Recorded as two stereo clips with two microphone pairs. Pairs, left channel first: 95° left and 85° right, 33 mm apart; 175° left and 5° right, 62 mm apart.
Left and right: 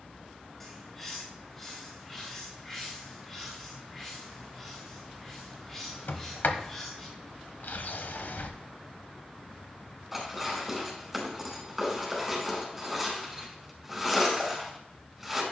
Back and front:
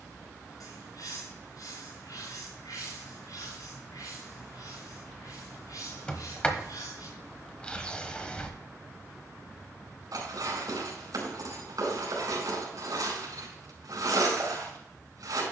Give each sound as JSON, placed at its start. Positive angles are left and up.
{"t": 0.6, "sound": "a bird", "azimuth_deg": 175, "distance_m": 5.0}
{"t": 6.1, "sound": "a sliding door", "azimuth_deg": 100, "distance_m": 1.2}
{"t": 10.1, "sound": "dishes clattering", "azimuth_deg": 0, "distance_m": 4.5}